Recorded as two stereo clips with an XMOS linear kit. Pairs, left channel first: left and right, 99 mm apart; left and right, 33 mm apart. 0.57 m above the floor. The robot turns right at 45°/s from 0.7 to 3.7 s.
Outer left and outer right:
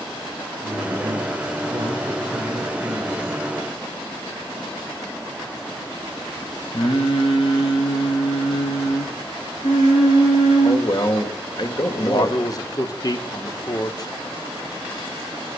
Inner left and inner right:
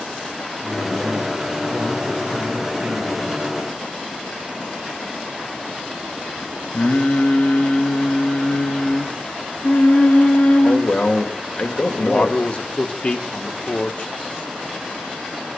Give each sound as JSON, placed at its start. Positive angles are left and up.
{"t": 0.6, "sound": "a man speaking", "azimuth_deg": -105, "distance_m": 8.0}
{"t": 6.7, "sound": "singing", "side_deg": 65, "distance_m": 3.0}
{"t": 10.6, "sound": "a man speaking", "side_deg": 50, "distance_m": 2.5}
{"t": 12.0, "sound": "a man speaking", "side_deg": 40, "distance_m": 1.5}